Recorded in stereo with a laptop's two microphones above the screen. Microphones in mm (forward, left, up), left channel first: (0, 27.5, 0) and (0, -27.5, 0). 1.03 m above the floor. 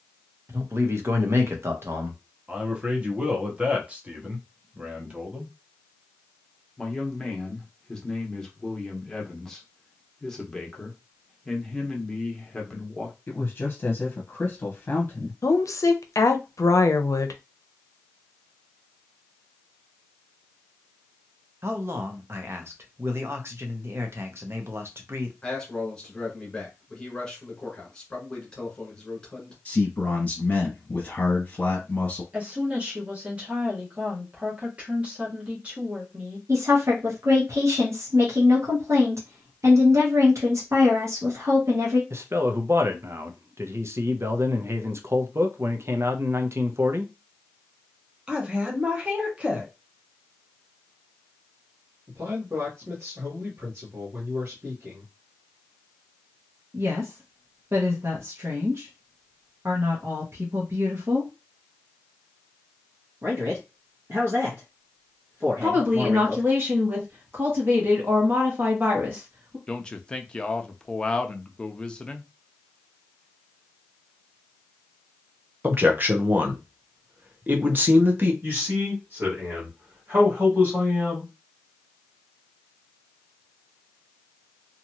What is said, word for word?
I don't believe he's going to make it, thought Tom. I'm afraid you will at that, Stephen, Rand told him. My young man, his name is William Evans, is a baker, and him and me have been walking. It was just as if a crystal fountain. Homesick at Briarwood. How long, I asked, will the oxygen in the air tanks enable us to breathe? I asked Rollins to drive me back, but he rushed from the courthouse, probably to telephone his rotund, sea-bronzed men with hard, flat muscle. As soon as she was entirely gone, Parker turned suddenly toward me. He suffered with great patience, making no complaint, and endeavoring to inspire us with hope in every... This fellow who bought it now, did he see Belden and Haven's Colt book when it came out in nineteen forty? I've had my hair cut. Apply the blacksmith's homely principle when you are speaking. Yes, but is that strange? Are not all people beautiful? Render it? How's that? Forehead, Probably inoculation with cultivated or modified virus. Don't you think you ought to pull out and go visit him? Objection one. It would seem that the... You see, said Anne, how helpless I am.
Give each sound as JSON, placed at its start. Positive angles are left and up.
{"t": 0.5, "sound": "a man speaking", "side_deg": -50, "distance_m": 0.9}
{"t": 2.5, "sound": "a man speaking", "side_deg": -20, "distance_m": 0.8}
{"t": 6.8, "sound": "a man speaking", "side_deg": 10, "distance_m": 1.0}
{"t": 13.3, "sound": "a man speaking", "side_deg": 40, "distance_m": 0.9}
{"t": 15.4, "sound": "a woman speaking", "side_deg": 80, "distance_m": 0.5}
{"t": 21.6, "sound": "a man speaking", "side_deg": -50, "distance_m": 0.6}
{"t": 25.4, "sound": "a man speaking", "side_deg": 15, "distance_m": 1.4}
{"t": 29.6, "sound": "a man speaking", "side_deg": 35, "distance_m": 1.4}
{"t": 32.3, "sound": "a woman speaking", "side_deg": -25, "distance_m": 1.1}
{"t": 36.5, "sound": "a woman speaking", "side_deg": -60, "distance_m": 0.9}
{"t": 42.1, "sound": "a man speaking", "side_deg": -55, "distance_m": 0.6}
{"t": 48.3, "sound": "a woman speaking", "side_deg": -20, "distance_m": 0.8}
{"t": 52.1, "sound": "a man speaking", "side_deg": -50, "distance_m": 1.1}
{"t": 56.7, "sound": "a woman speaking", "side_deg": -50, "distance_m": 0.9}
{"t": 63.2, "sound": "a man speaking", "side_deg": -55, "distance_m": 0.8}
{"t": 65.6, "sound": "a woman speaking", "side_deg": -45, "distance_m": 1.0}
{"t": 69.7, "sound": "a man speaking", "side_deg": 15, "distance_m": 0.6}
{"t": 75.6, "sound": "a man speaking", "side_deg": -35, "distance_m": 0.7}
{"t": 78.4, "sound": "a man speaking", "side_deg": -45, "distance_m": 1.7}